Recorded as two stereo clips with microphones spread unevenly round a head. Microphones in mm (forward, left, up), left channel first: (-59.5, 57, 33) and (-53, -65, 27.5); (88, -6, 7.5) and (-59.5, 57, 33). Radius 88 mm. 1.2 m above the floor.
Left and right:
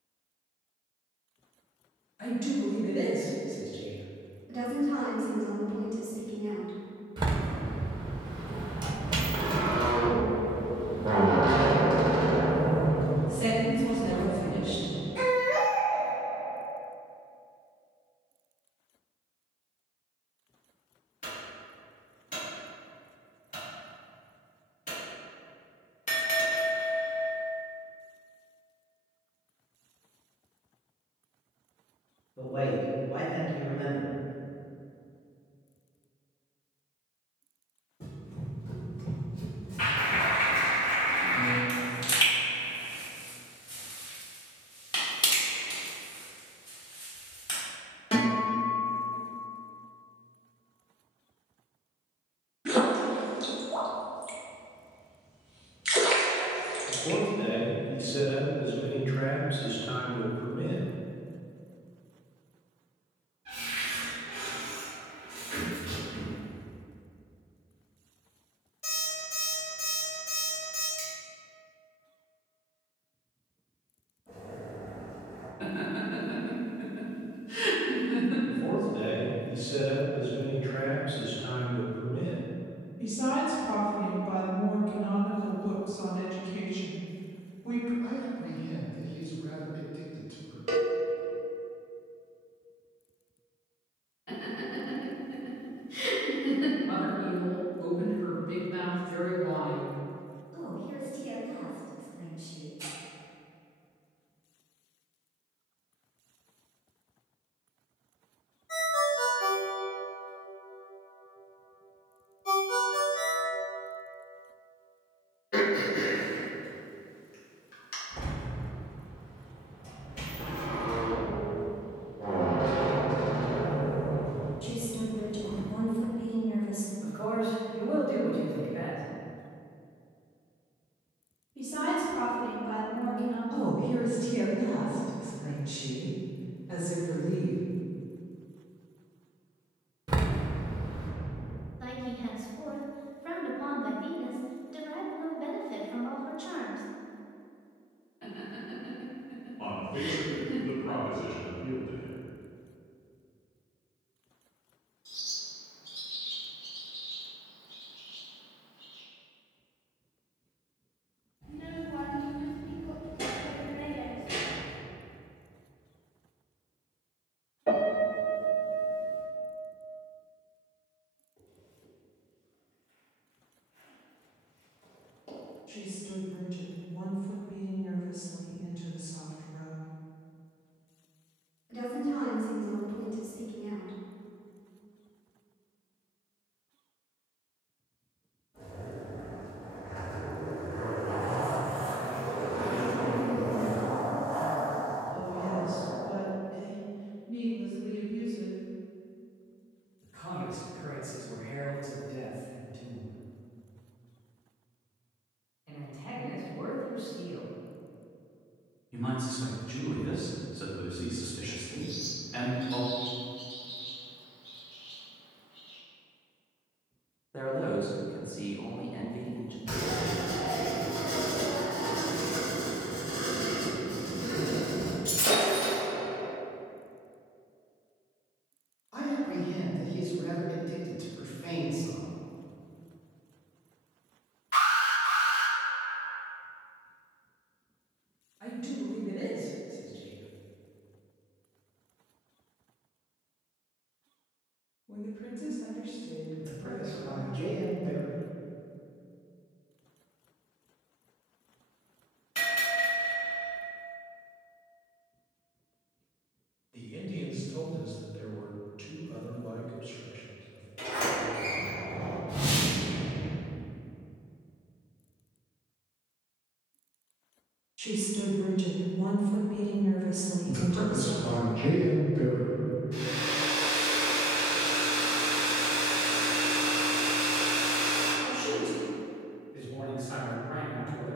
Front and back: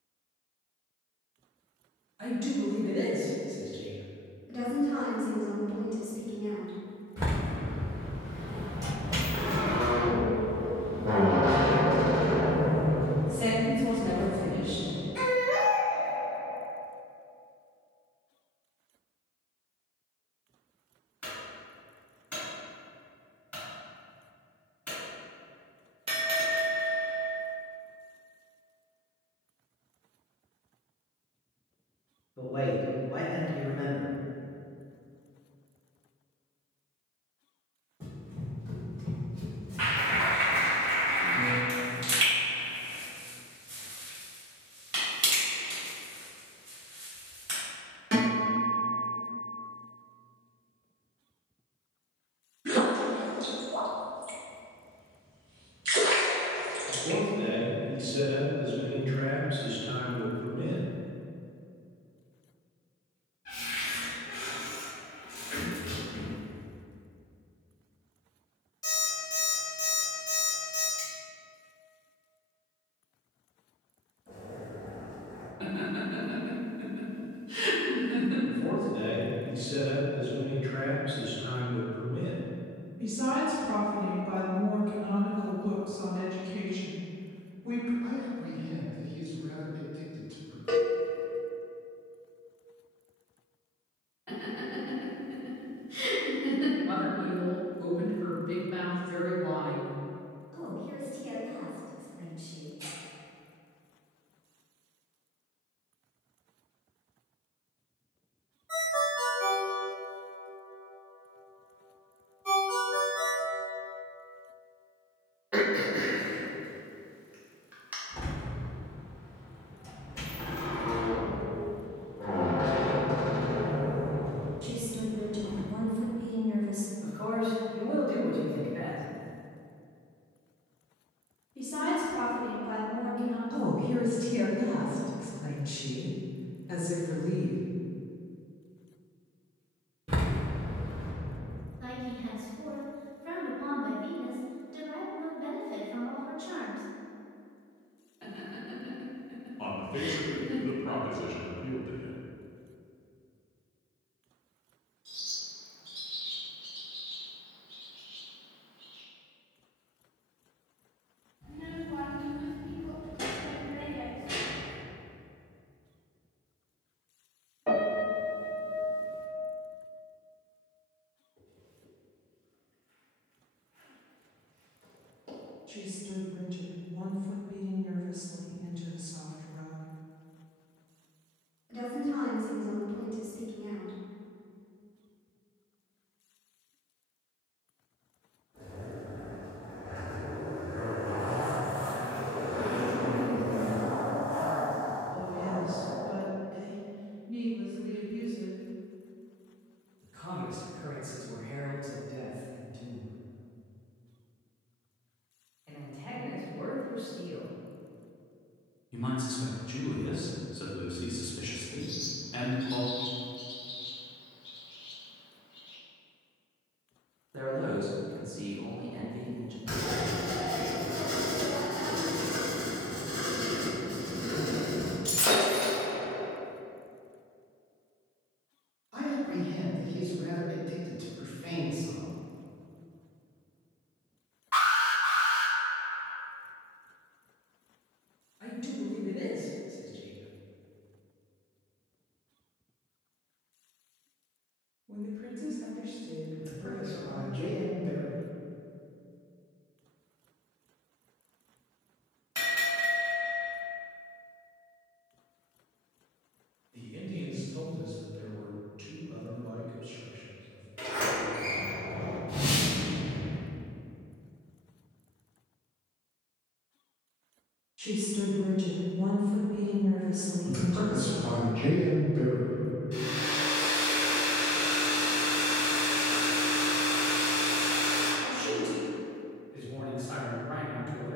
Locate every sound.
2.2 s a man speaking: 100° left, 1.5 m
4.5 s a woman speaking: 90° right, 0.6 m
7.2 s a door slam: 140° right, 0.6 m
13.3 s a woman speaking: 65° left, 1.3 m
15.2 s a baby crying: 65° left, 1.5 m
21.2 s a clunk: 65° left, 1.8 m
26.1 s a bell: 100° left, 0.7 m
32.4 s a man speaking: 30° left, 1.0 m
38.0 s running footsteps: 90° left, 1.9 m; by 40.6 s 155° left, 1.5 m
39.8 s a clap: 75° left, 1.1 m
41.7 s a pop: 150° left, 1.0 m
48.1 s a guitar: 135° left, 1.0 m
52.6 s a splash: 170° right, 0.8 m
56.9 s a man speaking: 160° left, 0.7 m
63.5 s a cupboard door: 60° right, 0.6 m
68.8 s an alarm clock: 45° left, 1.3 m
71.0 s cutlery clinking: 95° right, 0.9 m
74.3 s a zipper: 30° left, 1.2 m
75.6 s laughter: 95° left, 1.6 m
78.4 s a man speaking: 95° left, 1.1 m
83.0 s a woman speaking: 125° left, 1.1 m
88.0 s a man speaking: 165° left, 1.1 m
90.7 s a cowbell: 95° right, 0.7 m
94.3 s laughter: 80° left, 1.8 m
96.8 s a woman speaking: 60° left, 1.2 m
100.5 s a woman speaking: 65° left, 1.7 m
102.8 s tearing paper: 130° right, 0.5 m
108.7 s a ringtone: 80° left, 1.1 m
115.5 s throat clearing: 75° left, 0.6 m
118.1 s a door slam: 50° left, 1.1 m
124.6 s a woman speaking: 140° left, 0.6 m
127.0 s a man speaking: 120° left, 1.1 m
131.6 s a woman speaking: 35° left, 1.5 m
133.5 s a woman speaking: 10° left, 0.8 m
140.1 s a door slam: 150° right, 0.5 m
141.8 s a woman speaking: 170° right, 0.8 m
148.2 s laughter: 65° left, 1.7 m
149.6 s a man speaking: 30° left, 0.6 m
155.1 s a bird: 160° left, 0.8 m
161.4 s a child speaking: 35° left, 1.1 m
167.7 s a piano: 75° left, 1.2 m
171.4 s a zipper: 120° left, 0.9 m
175.7 s a woman speaking: 95° left, 0.8 m
181.7 s a woman speaking: 80° left, 1.8 m
188.5 s a zipper: 35° left, 1.5 m
195.1 s a woman speaking: 70° left, 1.1 m
200.0 s a man speaking: 120° left, 1.1 m
205.7 s a man speaking: 80° left, 1.7 m
208.9 s a man speaking: 10° left, 0.6 m
211.8 s a bird: 40° left, 1.3 m
217.3 s a man speaking: 170° left, 0.6 m
219.7 s writing: 105° left, 1.4 m
225.1 s breaking glass: 65° left, 0.7 m
228.9 s a man speaking: 160° left, 1.2 m
234.5 s an alarm: 75° left, 1.8 m
238.4 s a man speaking: 10° left, 0.6 m
244.9 s a woman speaking: 130° left, 0.7 m
246.4 s a man speaking: 50° right, 0.8 m
252.3 s a bell: 95° left, 1.7 m
256.7 s a man speaking: 175° left, 0.9 m
260.8 s a sliding door: 75° left, 1.8 m
262.3 s a whoosh: 30° left, 1.0 m
267.8 s a woman speaking: 115° right, 0.6 m
270.4 s a man speaking: 55° left, 1.6 m
272.9 s a hair dryer: 30° left, 1.3 m
278.2 s a man speaking: 60° left, 1.6 m